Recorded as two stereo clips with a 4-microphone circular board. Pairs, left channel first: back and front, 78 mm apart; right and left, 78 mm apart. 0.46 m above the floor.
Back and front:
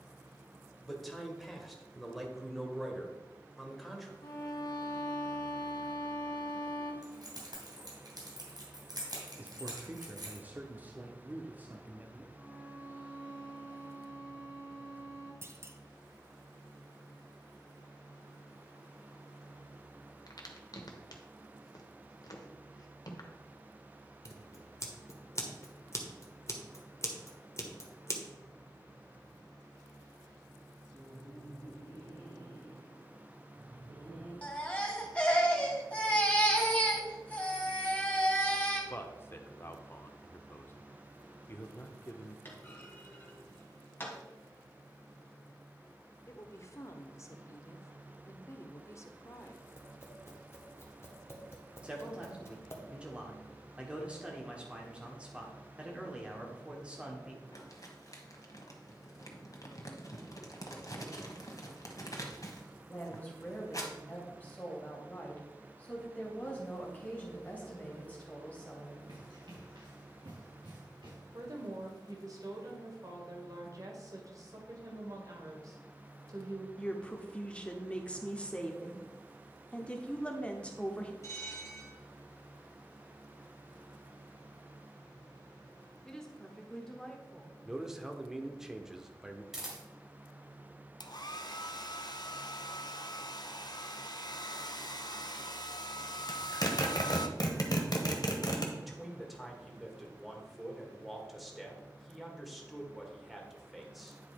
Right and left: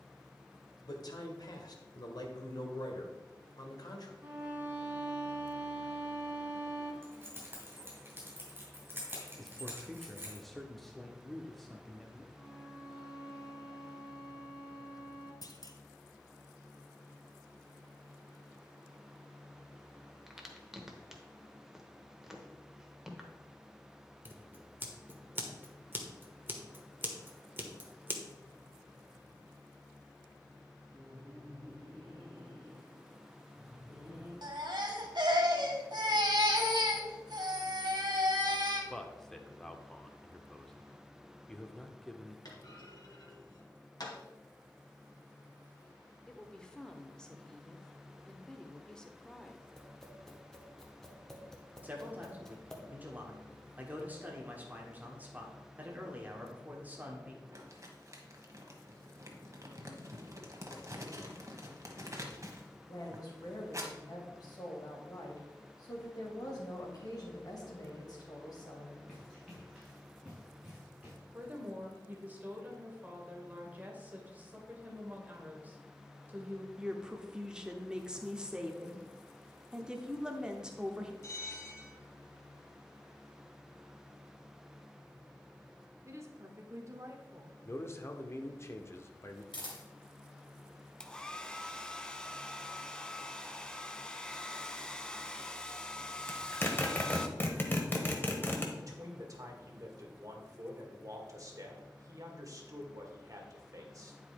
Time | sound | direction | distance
0.8 | a man speaking | 90° right | 1.4 m
4.2 | a violin | 150° left | 1.5 m
7.0 | keys jangling | 25° left | 3 m
9.4 | a man speaking | 10° right | 0.7 m
12.3 | a violin | 45° right | 4 m
15.4 | a clunk | 55° right | 0.7 m
20.3 | a crack | 175° left | 1.1 m
24.2 | scissors | 145° left | 1.1 m
30.9 | laughter | 25° left | 2.5 m
34.4 | a baby crying | 105° left | 1.4 m
38.9 | a man speaking | 170° right | 0.8 m
42.5 | a clunk | 120° right | 1.8 m
46.3 | a woman speaking | 165° right | 0.9 m
49.8 | tapping | 170° right | 1.2 m
51.8 | a man speaking | 55° left | 1.4 m
57.5 | crumpling | 135° left | 1.1 m
62.9 | a woman speaking | 115° right | 2.5 m
69.1 | running footsteps | 10° right | 3.5 m
71.3 | a woman speaking | 25° left | 1.7 m
76.8 | a woman speaking | 145° left | 0.9 m
81.2 | a bell | 135° right | 3 m
86.0 | a woman speaking | 100° left | 0.9 m
87.7 | a man speaking | 80° right | 0.8 m
89.5 | a camera shutter | 85° right | 3 m
91.0 | a hair dryer | 170° right | 0.6 m
96.3 | a zipper | 155° right | 1.1 m
98.8 | a man speaking | 90° left | 1.5 m